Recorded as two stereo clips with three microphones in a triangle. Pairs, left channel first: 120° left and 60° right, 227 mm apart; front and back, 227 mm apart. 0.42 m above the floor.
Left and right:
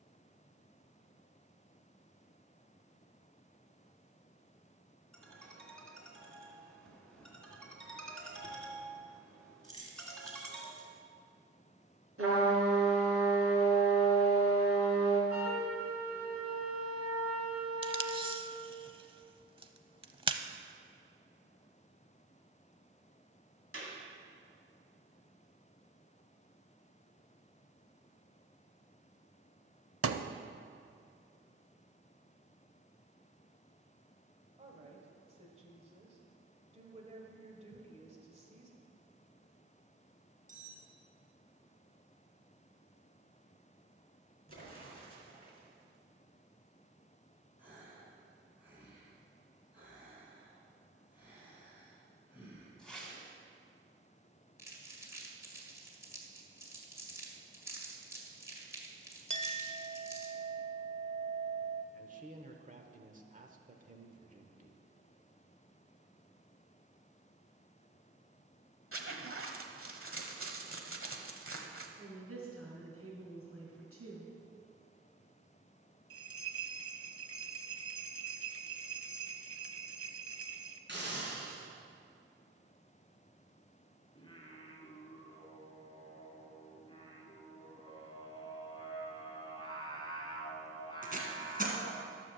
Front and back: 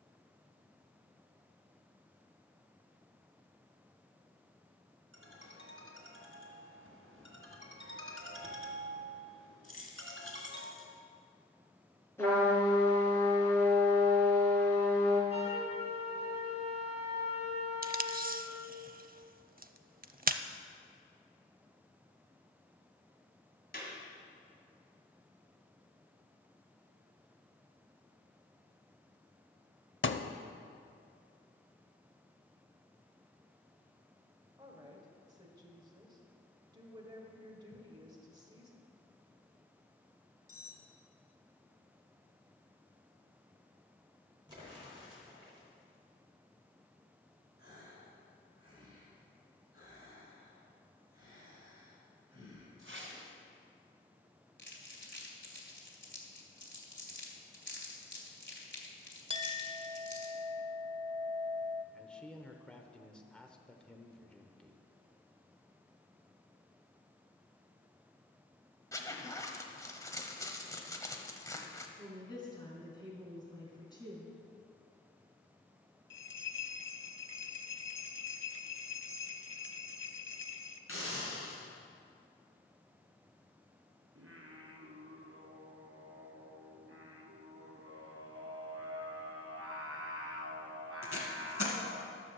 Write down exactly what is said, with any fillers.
She in her craftiness asked of him virginity. Only this time the table was laid for two.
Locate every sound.
5.1 s a ringtone: 155° right, 2.5 m
9.6 s keys jangling: 50° left, 2 m
12.2 s a trumpet: 80° right, 3.5 m
15.3 s a flute: 65° right, 2.5 m
17.8 s tape being pulled: 125° right, 0.5 m
23.7 s a clap: 45° right, 2.5 m
30.0 s a thud: 40° right, 0.6 m
34.6 s a woman speaking: 110° right, 1.8 m
37.7 s ticking: 105° right, 5 m
40.5 s cutlery clinking: 5° right, 2.5 m
44.5 s an explosion: 110° right, 3.5 m
47.6 s a gasp: 20° left, 4 m
52.8 s a whoosh: 155° right, 2.5 m
54.6 s crumpling: 15° left, 2 m
59.3 s a clink: 115° right, 0.7 m
61.9 s a man speaking: 85° right, 1.1 m
68.9 s a zipper: 75° right, 1.2 m
72.0 s a woman speaking: 75° right, 4 m
76.1 s a bell: 40° right, 0.7 m
80.9 s a hiss: 25° right, 4 m
84.2 s singing: 175° right, 1.8 m
91.0 s tape being pulled: 5° right, 1.9 m